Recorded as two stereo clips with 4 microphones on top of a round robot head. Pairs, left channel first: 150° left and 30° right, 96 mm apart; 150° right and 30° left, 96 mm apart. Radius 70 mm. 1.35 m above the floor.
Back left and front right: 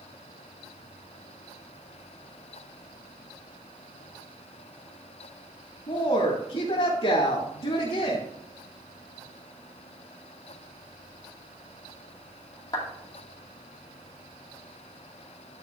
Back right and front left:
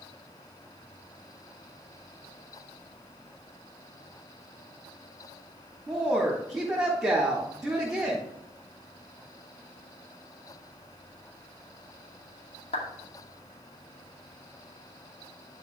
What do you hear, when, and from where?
5.9 s a woman speaking: 115° left, 1.9 m
12.7 s a clap: 160° right, 2.5 m